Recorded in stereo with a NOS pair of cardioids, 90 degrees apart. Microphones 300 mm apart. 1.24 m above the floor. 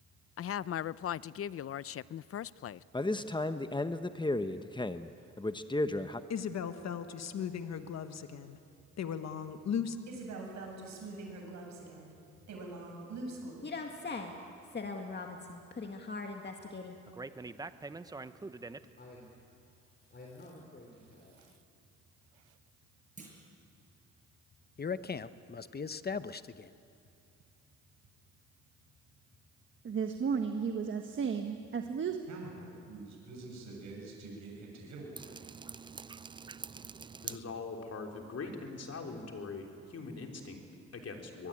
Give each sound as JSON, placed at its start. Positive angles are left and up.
{"t": 0.4, "sound": "a woman speaking", "azimuth_deg": 50, "distance_m": 0.6}
{"t": 2.9, "sound": "a man speaking", "azimuth_deg": 15, "distance_m": 0.9}
{"t": 6.3, "sound": "a woman speaking", "azimuth_deg": 60, "distance_m": 1.3}
{"t": 10.1, "sound": "a woman speaking", "azimuth_deg": -65, "distance_m": 8.0}
{"t": 13.6, "sound": "a woman speaking", "azimuth_deg": 35, "distance_m": 2.0}
{"t": 17.1, "sound": "a man speaking", "azimuth_deg": -15, "distance_m": 1.2}
{"t": 19.0, "sound": "a man speaking", "azimuth_deg": 35, "distance_m": 4.0}
{"t": 23.2, "sound": "a clunk", "azimuth_deg": -25, "distance_m": 6.5}
{"t": 24.8, "sound": "a man speaking", "azimuth_deg": 30, "distance_m": 0.9}
{"t": 29.9, "sound": "a woman speaking", "azimuth_deg": -40, "distance_m": 1.5}
{"t": 32.3, "sound": "a man speaking", "azimuth_deg": -70, "distance_m": 7.0}
{"t": 35.2, "sound": "dripping", "azimuth_deg": -15, "distance_m": 0.5}
{"t": 37.2, "sound": "a woman speaking", "azimuth_deg": 55, "distance_m": 3.5}